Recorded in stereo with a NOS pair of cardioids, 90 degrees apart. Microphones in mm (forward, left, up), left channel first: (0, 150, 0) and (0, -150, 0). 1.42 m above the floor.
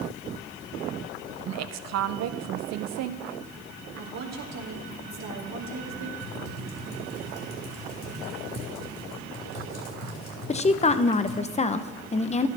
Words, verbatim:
An ex-convict from Sing Sing. And One Shot Ten, starring One Tablespoon. But she thought not of herself, and the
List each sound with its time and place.
1.5 s a woman speaking: 65° right, 0.7 m
4.0 s a woman speaking: 60° right, 2.5 m
6.2 s typing on a keyboard: 35° left, 6 m
10.5 s a woman speaking: 20° left, 0.8 m